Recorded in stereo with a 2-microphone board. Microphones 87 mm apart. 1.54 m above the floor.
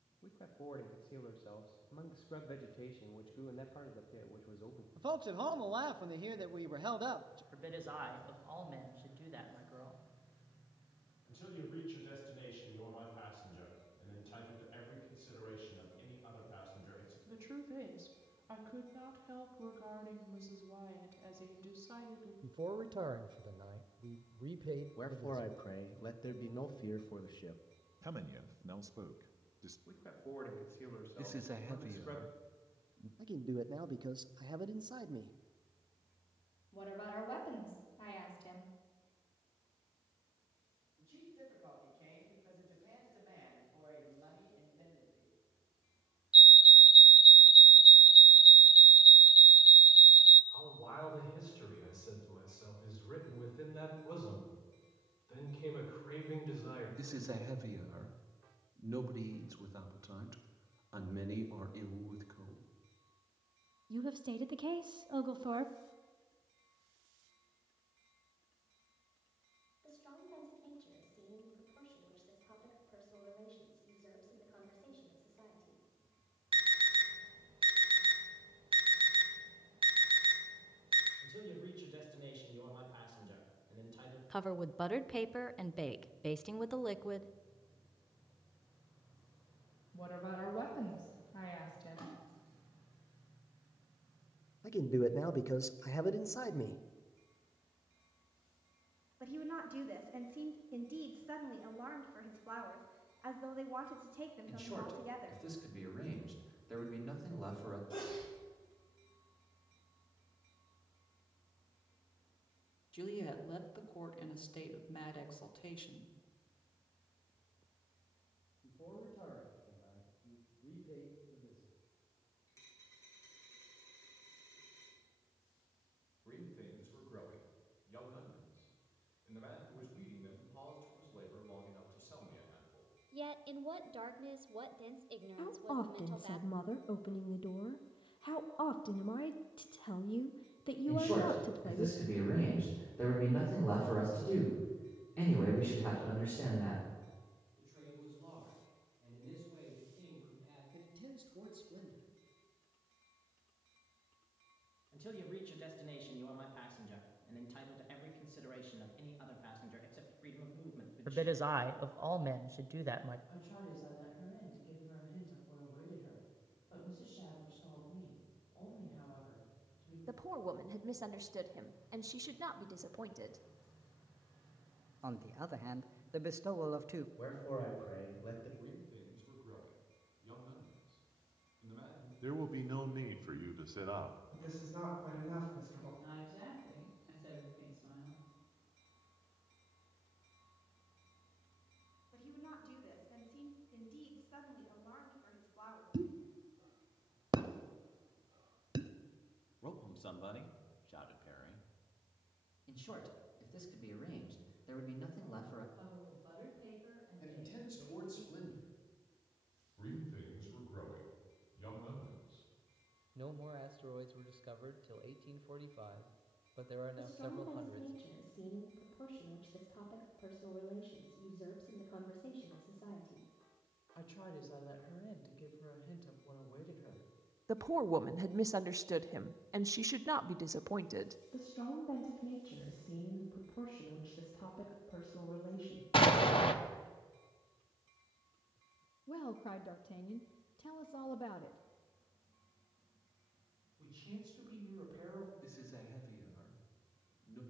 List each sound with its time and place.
0.2 s a man speaking: 65° left (ahead or behind), 1.0 m
5.0 s a man speaking: 60° right (ahead or behind), 0.6 m
7.5 s a man speaking: 20° right (ahead or behind), 2 m
11.2 s a man speaking: 90° left, 8.5 m
17.3 s a woman speaking: 30° right (ahead or behind), 2.5 m
22.4 s a man speaking: 60° right (ahead or behind), 0.6 m
25.0 s a man speaking: 55° left (ahead or behind), 0.9 m
28.0 s a man speaking: 40° right (ahead or behind), 0.7 m
29.9 s a man speaking: 30° left (ahead or behind), 2.5 m
31.2 s a man speaking: 25° right (ahead or behind), 0.9 m
33.2 s a man speaking: 55° right (ahead or behind), 0.6 m
36.7 s a woman speaking: 90° left, 4 m
41.0 s a man speaking: 35° right (ahead or behind), 8 m
46.3 s a fire alarm: 10° right (ahead or behind), 0.6 m
50.5 s a man speaking: 45° left (ahead or behind), 7 m
57.0 s a man speaking: 35° right (ahead or behind), 1.7 m
63.9 s a woman speaking: 60° right (ahead or behind), 0.8 m
69.8 s a woman speaking: 10° left (ahead or behind), 6 m
76.5 s an alarm: 80° right, 1.6 m
81.2 s a man speaking: 50° right (ahead or behind), 4.5 m
84.3 s a woman speaking: 5° left (ahead or behind), 0.6 m
89.9 s a woman speaking: 50° left (ahead or behind), 1.9 m
92.0 s a splash: 75° left (ahead or behind), 5.5 m
94.6 s a man speaking: 35° left (ahead or behind), 0.8 m
99.2 s a woman speaking: 20° right (ahead or behind), 2.5 m
104.5 s a man speaking: centre (ahead or behind), 4 m
107.9 s a sneeze: 60° left (ahead or behind), 4.5 m
112.9 s a woman speaking: 70° left (ahead or behind), 1.6 m
118.6 s a man speaking: 70° left (ahead or behind), 3 m
122.5 s a dropped coin: 35° left (ahead or behind), 6 m
126.2 s a man speaking: 20° left (ahead or behind), 5.5 m
133.1 s a woman speaking: 85° right, 0.8 m
135.4 s a woman speaking: 65° left (ahead or behind), 0.7 m
140.9 s a man speaking: 15° left (ahead or behind), 4 m
147.6 s a man speaking: 30° right (ahead or behind), 6.5 m
150.7 s a man speaking: 70° right (ahead or behind), 3.5 m
154.9 s a man speaking: 15° left (ahead or behind), 2.5 m
161.1 s a man speaking: 35° right (ahead or behind), 0.6 m
163.3 s a woman speaking: 85° left, 6 m
170.1 s a woman speaking: 40° right (ahead or behind), 0.9 m
175.0 s a man speaking: 30° right (ahead or behind), 0.6 m
177.2 s a man speaking: 80° left, 5.5 m
178.6 s a man speaking: 65° right (ahead or behind), 4.5 m
182.2 s a man speaking: 50° right (ahead or behind), 1.2 m
184.3 s a woman speaking: 45° right (ahead or behind), 8 m
186.0 s a woman speaking: 40° right (ahead or behind), 4 m
192.1 s a woman speaking: 75° left (ahead or behind), 3.5 m
195.9 s a pop: 50° right (ahead or behind), 0.6 m
199.6 s a man speaking: 80° left, 1.5 m
202.7 s a man speaking: 60° left (ahead or behind), 3 m
205.8 s a woman speaking: 55° right (ahead or behind), 4 m
207.2 s a man speaking: 65° left (ahead or behind), 4 m
209.8 s a man speaking: 75° left (ahead or behind), 7.5 m
213.2 s a man speaking: 80° right, 1.1 m
217.0 s a woman speaking: 80° left, 2 m
223.9 s a woman speaking: 65° left (ahead or behind), 2.5 m
227.5 s a woman speaking: 40° right (ahead or behind), 0.5 m
231.3 s a woman speaking: 55° left (ahead or behind), 2 m
235.9 s an explosion: 75° left (ahead or behind), 0.9 m
239.1 s a woman speaking: 70° left (ahead or behind), 0.6 m
243.8 s a man speaking: 50° right (ahead or behind), 5.5 m
245.4 s a man speaking: 35° left (ahead or behind), 3.5 m